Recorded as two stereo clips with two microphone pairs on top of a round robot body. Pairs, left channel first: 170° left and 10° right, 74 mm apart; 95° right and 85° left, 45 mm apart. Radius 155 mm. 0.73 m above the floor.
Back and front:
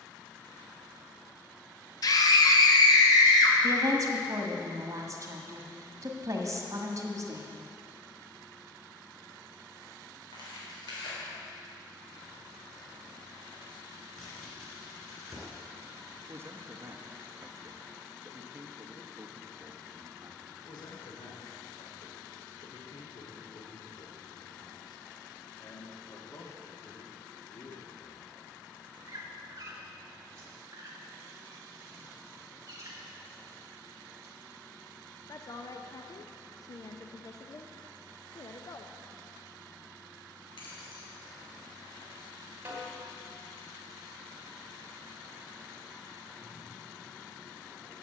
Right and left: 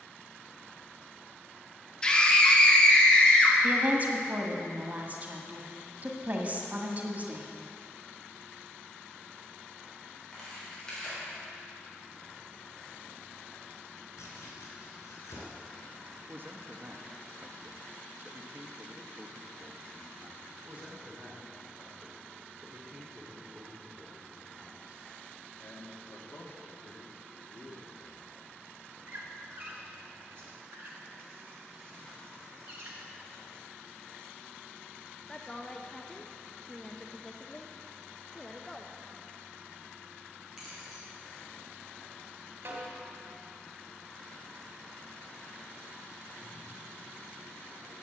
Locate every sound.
2.0 s a scream: 165° right, 1.6 m; by 3.6 s 170° right, 3 m
3.6 s a woman speaking: 35° left, 1.8 m
10.3 s tearing paper: 175° right, 4 m
14.2 s chopping: 100° right, 2.5 m
16.2 s a man speaking: 45° left, 1.0 m
20.6 s a man speaking: 145° left, 3 m
25.6 s a man speaking: 135° right, 1.6 m
29.1 s a squeak: 40° left, 0.6 m
35.3 s a woman speaking: 170° right, 0.8 m
40.6 s keys jangling: 165° left, 4 m
42.6 s a snare drum: 50° left, 2 m
46.4 s a splash: 145° right, 4 m